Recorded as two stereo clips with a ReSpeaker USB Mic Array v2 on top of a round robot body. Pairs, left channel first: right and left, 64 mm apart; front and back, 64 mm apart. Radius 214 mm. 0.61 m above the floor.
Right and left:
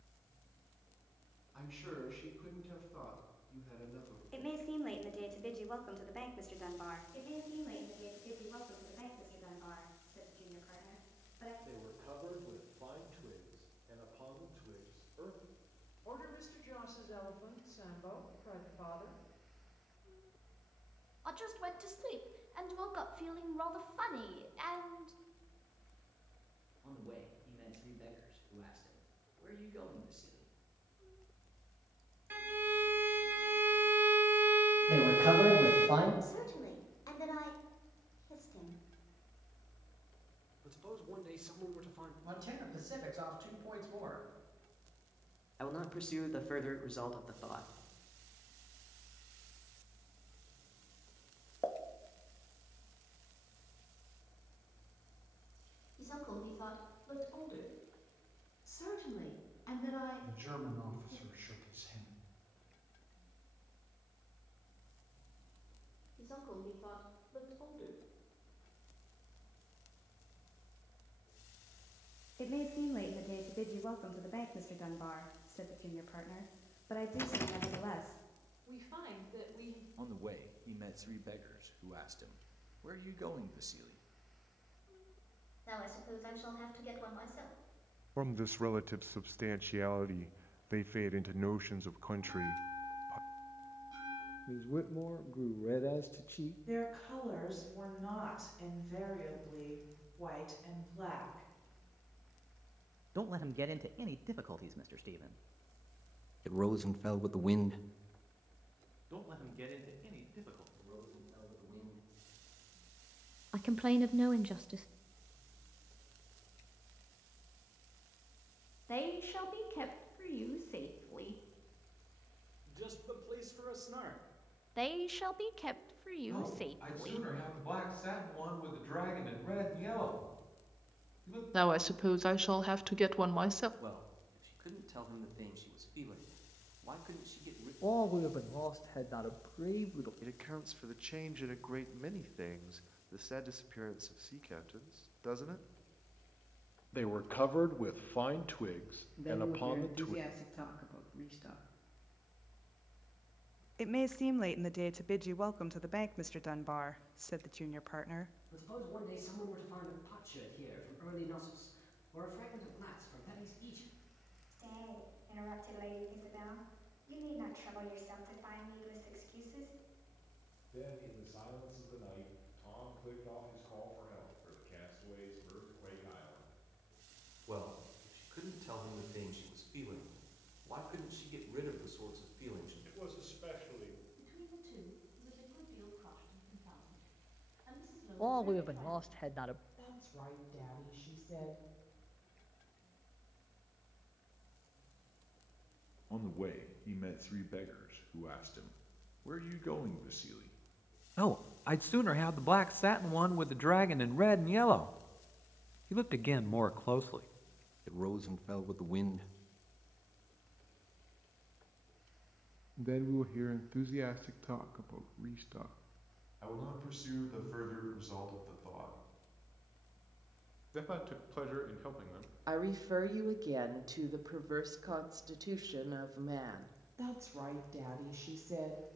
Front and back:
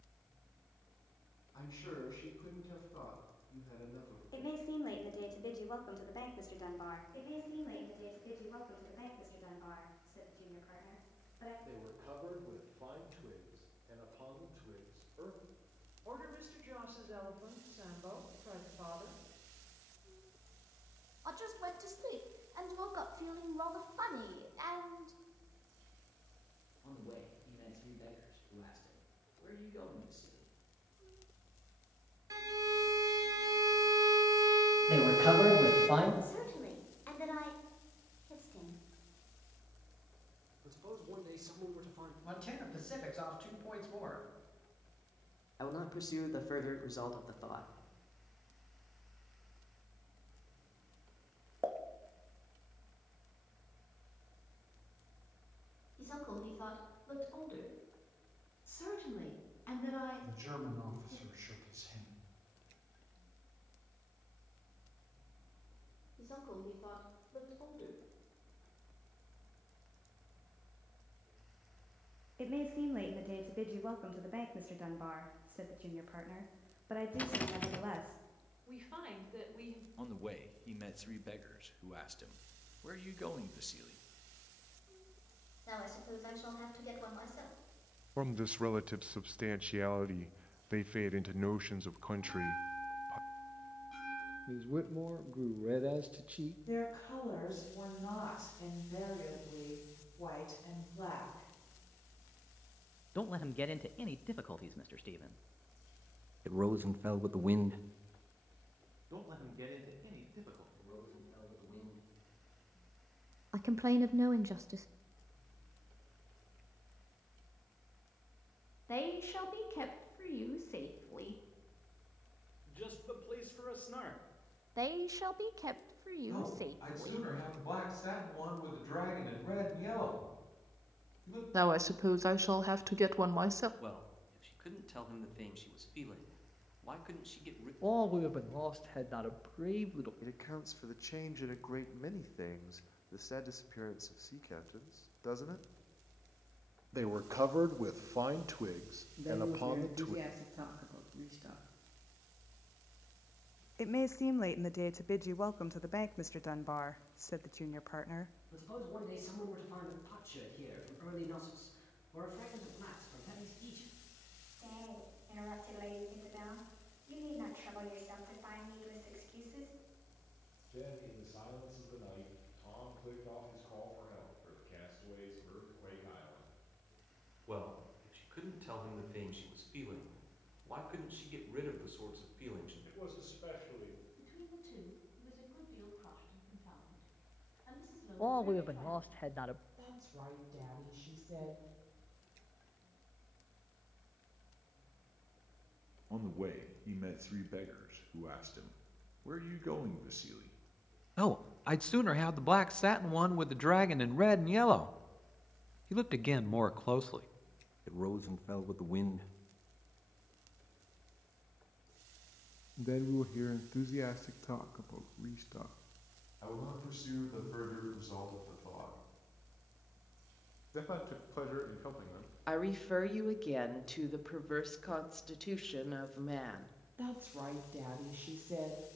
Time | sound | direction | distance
1.5 | a man speaking | 5° left | 8.5 m
4.3 | a woman speaking | 10° right | 2.5 m
7.1 | a woman speaking | 30° right | 9 m
11.6 | a man speaking | 135° left | 3 m
16.1 | a woman speaking | 125° right | 4 m
21.2 | a woman speaking | 165° left | 2.5 m
26.8 | a man speaking | 15° left | 3.5 m
32.3 | a violin | 150° left | 0.7 m
34.9 | a man speaking | 100° left | 5.5 m
36.2 | a woman speaking | 60° right | 3.5 m
40.6 | a man speaking | 165° left | 3 m
42.2 | a man speaking | 75° left | 5.5 m
45.6 | a man speaking | 15° right | 2.0 m
51.6 | a pop | 135° right | 1.9 m
56.0 | a woman speaking | 60° right | 7 m
58.7 | a woman speaking | 55° right | 7 m
60.2 | a man speaking | 145° left | 5 m
66.2 | a woman speaking | 30° right | 3 m
72.4 | a woman speaking | 120° right | 1.7 m
77.1 | a rattle | 60° right | 1.2 m
78.7 | a woman speaking | 105° left | 3.5 m
80.0 | a man speaking | 85° left | 1.3 m
85.7 | a woman speaking | 35° right | 4 m
88.2 | a man speaking | 120° left | 0.6 m
92.2 | a bell | 85° left | 4.5 m
94.5 | a man speaking | 120° right | 0.9 m
96.7 | a woman speaking | straight ahead | 10 m
103.2 | a man speaking | 60° left | 0.7 m
106.5 | a man speaking | 175° right | 0.9 m
109.1 | a man speaking | 150° left | 2.0 m
110.7 | a man speaking | 55° left | 9 m
113.5 | a woman speaking | 160° left | 0.7 m
118.9 | a woman speaking | 45° right | 1.9 m
122.7 | a man speaking | 65° left | 2 m
124.8 | a woman speaking | straight behind | 0.8 m
126.3 | a man speaking | 25° right | 6 m
131.5 | a woman speaking | 170° left | 0.8 m
133.8 | a man speaking | 85° left | 2.0 m
137.8 | a man speaking | 80° right | 0.9 m
140.2 | a man speaking | 15° left | 1.0 m
146.9 | a man speaking | 150° right | 1.2 m
149.2 | a man speaking | 165° right | 1.8 m
153.8 | a woman speaking | 5° right | 0.6 m
158.5 | a man speaking | 45° right | 7 m
164.5 | a woman speaking | 125° left | 7.5 m
170.7 | a man speaking | 35° right | 3.5 m
177.5 | a man speaking | 120° left | 4 m
182.8 | a man speaking | 5° left | 5 m
184.2 | a woman speaking | 45° left | 6.5 m
188.2 | a man speaking | 25° right | 0.6 m
189.8 | a woman speaking | 150° right | 3 m
196.1 | a man speaking | 140° right | 1.1 m
201.2 | a man speaking | 65° right | 0.7 m
207.9 | a man speaking | 20° right | 0.9 m
212.8 | a man speaking | 30° left | 0.7 m
216.4 | a man speaking | 10° left | 4 m
220.7 | a man speaking | 10° left | 1.7 m
222.5 | a woman speaking | 85° left | 1.3 m
227.0 | a woman speaking | 125° left | 2 m